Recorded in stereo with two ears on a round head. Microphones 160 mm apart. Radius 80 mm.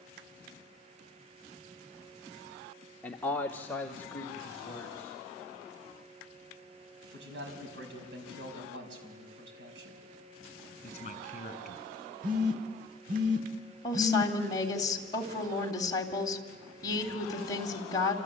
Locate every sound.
3.0 s a man speaking: 10° left (ahead or behind), 1.0 m
7.1 s a man speaking: 70° right (ahead or behind), 5.5 m
10.8 s a man speaking: 40° left (ahead or behind), 5.5 m
12.2 s a phone buzzing: 45° right (ahead or behind), 1.4 m
13.8 s a woman speaking: 20° left (ahead or behind), 3 m